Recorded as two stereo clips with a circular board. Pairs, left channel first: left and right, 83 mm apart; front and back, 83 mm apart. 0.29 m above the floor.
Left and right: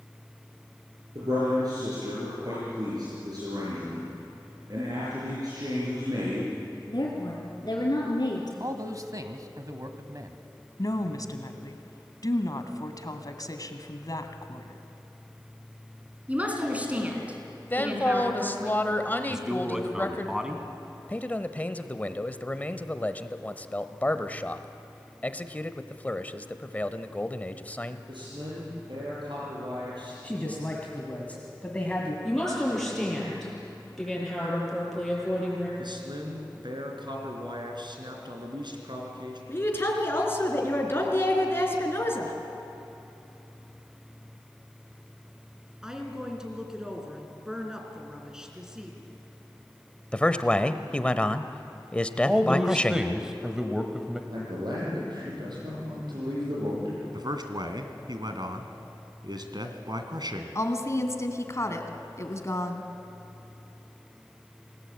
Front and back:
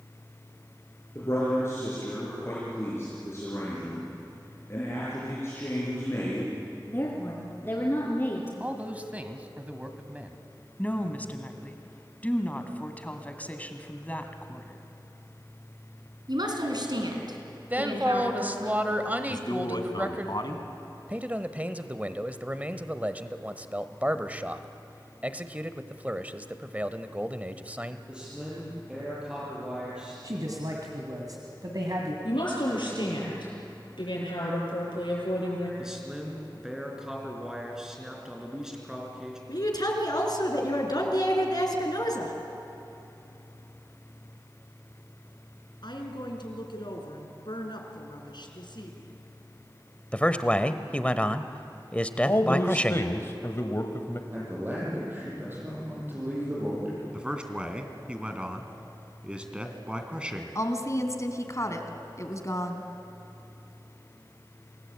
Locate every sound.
1.1 s a man speaking: 55° right, 6 m
6.9 s a woman speaking: 55° left, 3.5 m
8.6 s a man speaking: 110° right, 1.5 m
10.8 s a woman speaking: 65° left, 2.0 m
16.3 s a woman speaking: 160° right, 3.5 m
17.7 s a woman speaking: 130° left, 1.6 m
19.3 s a man speaking: 10° right, 3 m
21.1 s a man speaking: 130° left, 1.0 m
28.1 s a man speaking: 100° right, 7 m
30.2 s a man speaking: 160° left, 2 m
32.2 s a woman speaking: 5° left, 8.5 m
35.8 s a man speaking: 100° right, 3.5 m
39.5 s a woman speaking: 30° left, 3 m
45.8 s a woman speaking: 10° right, 3.5 m
50.1 s a man speaking: 40° left, 0.9 m
52.3 s a man speaking: 15° right, 1.2 m
54.3 s a man speaking: 115° right, 9.5 m
57.1 s a man speaking: 105° right, 2.5 m
60.5 s a woman speaking: 45° left, 2 m